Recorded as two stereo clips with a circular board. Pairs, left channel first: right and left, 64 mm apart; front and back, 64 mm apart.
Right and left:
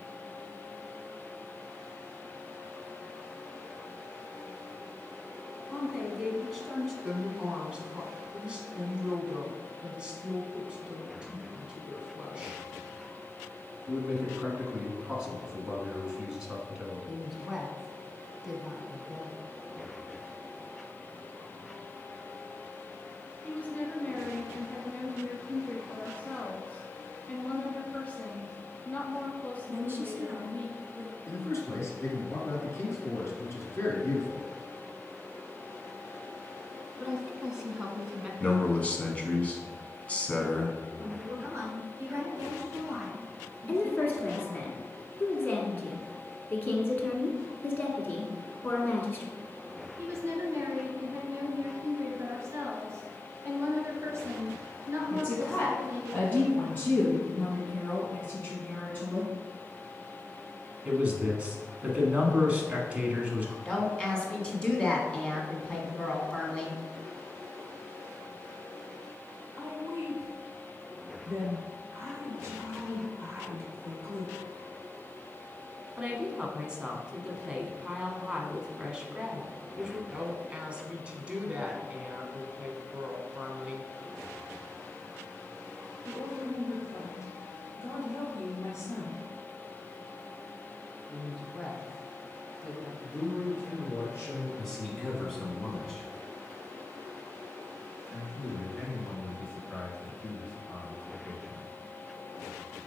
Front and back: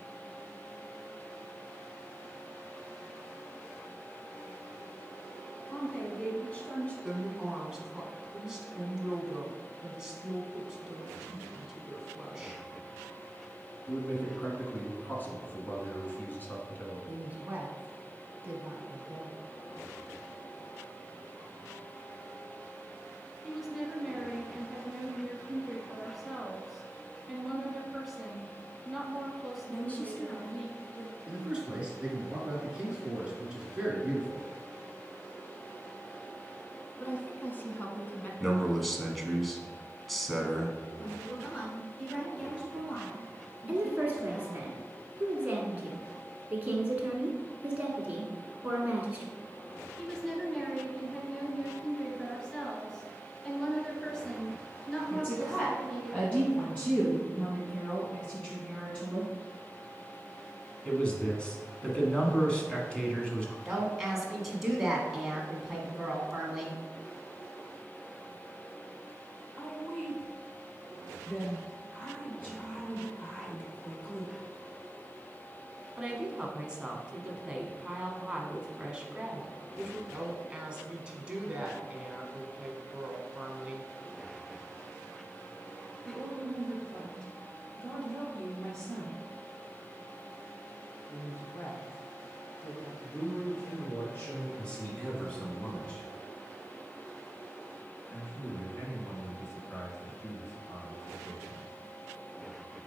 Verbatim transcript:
Van Gable's tuinstem arms of high priest Androdo and the steel hooks dug deep into their flesh. It would make it practically impossible for Bobby to refuse his hospitality. His wrath did not rebel. He was never married and had no near kindred for ourselves, and one other person, not more closely related than we. In the first place, they can walk out the King's Forest, which is very beautiful. But I think I see how we can make numberless centuries, et cetera. Hold on, you're right against the line. In the first place, then, who examined you? The king's attorney, his deputy, or a magistrate? He was never married and had no near kindred but ourselves, and one other person, not more closely related. A deep one, too, murmured Harold, as he drew nearer to look. It was this, that the number of spectators was... Don't ask me to do that, Anne, replied the girl firmly. I weep. Then I child I quickly. But I did help myself to the plate piled high with fresh bread. Don't ask me to do that, Anne, replied the girl firmly. The old woman replied, God help you, my son. In his breath, Guru and what showed us me ever so much. And who, if anyone, would be surprised that he was on the vacation.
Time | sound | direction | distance
5.7 | a woman speaking | 5° right | 1.3 m
7.0 | a woman speaking | 120° left | 1.4 m
13.9 | a man speaking | 20° left | 1.5 m
17.1 | a woman speaking | straight behind | 1.2 m
23.4 | a woman speaking | 90° right | 1.2 m
29.7 | a woman speaking | 55° left | 1.5 m
31.3 | a man speaking | 110° right | 1.9 m
37.0 | a woman speaking | 20° left | 1.2 m
38.4 | a man speaking | 85° right | 1.0 m
41.0 | a woman speaking | 65° left | 1.9 m
43.7 | a woman speaking | 130° right | 1.5 m
50.0 | a woman speaking | 75° left | 2.5 m
55.1 | a woman speaking | 55° right | 1.6 m
60.9 | a man speaking | 50° left | 1.3 m
63.6 | a woman speaking | 110° right | 1.4 m
69.5 | a woman speaking | 55° left | 3 m
76.0 | a woman speaking | 135° left | 1.0 m
80.1 | a woman speaking | 130° left | 1.1 m
86.0 | a woman speaking | 75° right | 2 m
91.1 | a woman speaking | 10° right | 1.8 m
93.0 | a man speaking | 55° right | 2.5 m
94.6 | a man speaking | 20° right | 1.7 m
98.1 | a man speaking | 25° right | 2.5 m